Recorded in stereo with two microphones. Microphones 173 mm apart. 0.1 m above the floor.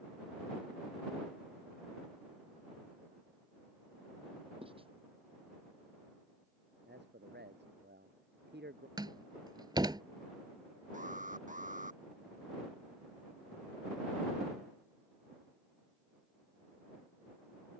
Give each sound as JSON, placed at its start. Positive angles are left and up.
{"t": 4.6, "sound": "writing", "side_deg": -30}
{"t": 6.9, "sound": "a man speaking", "side_deg": -85}
{"t": 9.0, "sound": "a door slam", "side_deg": -25}
{"t": 10.9, "sound": "an alarm", "side_deg": -50}